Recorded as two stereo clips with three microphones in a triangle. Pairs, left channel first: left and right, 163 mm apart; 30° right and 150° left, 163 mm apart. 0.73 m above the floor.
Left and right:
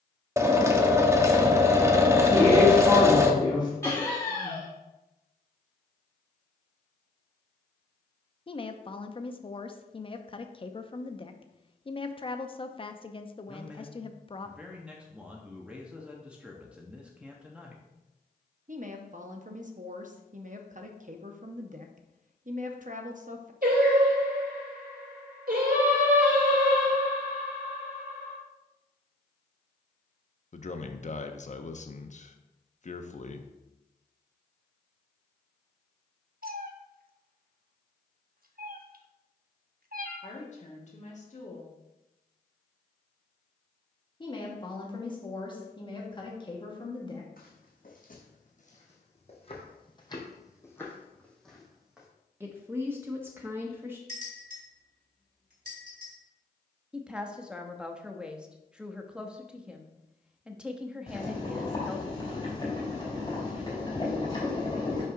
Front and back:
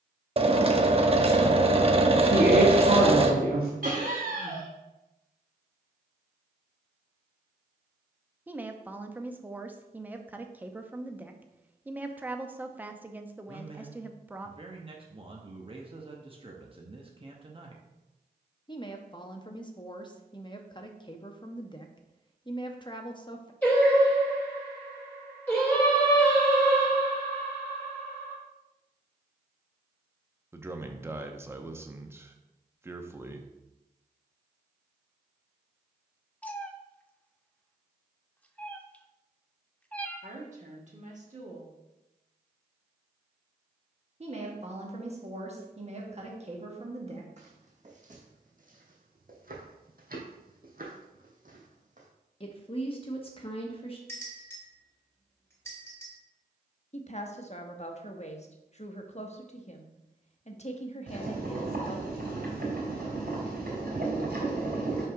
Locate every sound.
0.4 s a drill: 160° right, 0.8 m
2.3 s a woman speaking: 150° left, 1.3 m
3.8 s laughter: 160° left, 1.0 m
8.5 s a woman speaking: 80° left, 0.5 m
13.5 s a man speaking: 170° right, 0.8 m
18.7 s a woman speaking: 85° right, 0.7 m
23.6 s singing: 110° right, 3 m
30.5 s a man speaking: 80° left, 0.6 m
36.4 s a cat meowing: 110° right, 0.6 m
40.2 s a woman speaking: 120° left, 1.2 m
44.2 s a woman speaking: 135° left, 1.2 m
47.4 s footsteps: 110° left, 2 m; by 52.1 s 175° right, 1.9 m
52.4 s a woman speaking: 25° right, 0.8 m
54.1 s a bell: 105° right, 3.5 m
56.9 s a woman speaking: 5° right, 0.8 m
61.1 s boiling: 150° left, 3 m